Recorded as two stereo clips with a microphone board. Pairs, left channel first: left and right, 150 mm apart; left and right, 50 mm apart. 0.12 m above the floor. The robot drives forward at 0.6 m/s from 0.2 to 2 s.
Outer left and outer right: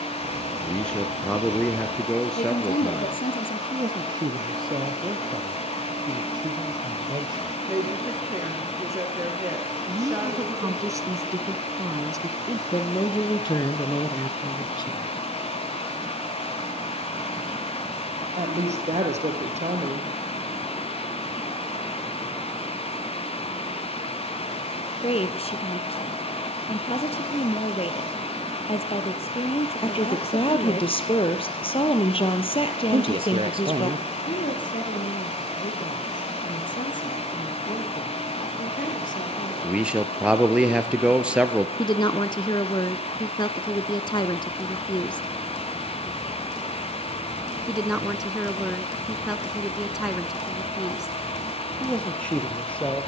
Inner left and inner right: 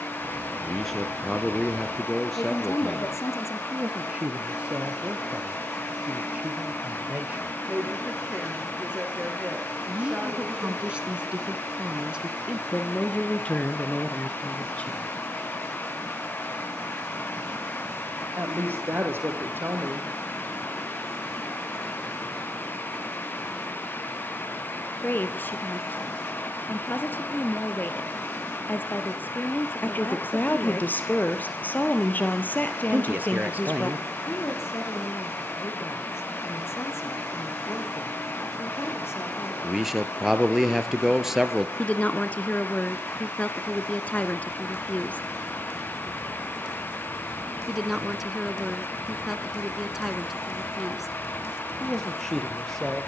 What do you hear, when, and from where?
0.6 s a man speaking: 5° left (ahead or behind), 1.2 m
2.4 s a woman speaking: 70° left (ahead or behind), 3.5 m
3.7 s a man speaking: 30° right (ahead or behind), 2.5 m
7.7 s a woman speaking: 20° right (ahead or behind), 6.5 m
9.9 s a woman speaking: 20° right (ahead or behind), 1.5 m
12.7 s a man speaking: 30° left (ahead or behind), 1.8 m
18.4 s a woman speaking: 45° right (ahead or behind), 5 m
25.0 s a woman speaking: 40° left (ahead or behind), 1.9 m
29.8 s a woman speaking: 35° left (ahead or behind), 2.5 m
32.9 s a man speaking: 35° right (ahead or behind), 2 m
34.3 s a woman speaking: 60° left (ahead or behind), 6.5 m
39.6 s a man speaking: 5° right (ahead or behind), 1.8 m
41.8 s a woman speaking: 30° left (ahead or behind), 1.2 m
47.7 s a woman speaking: 5° right (ahead or behind), 1.0 m
51.8 s a man speaking: 10° left (ahead or behind), 3 m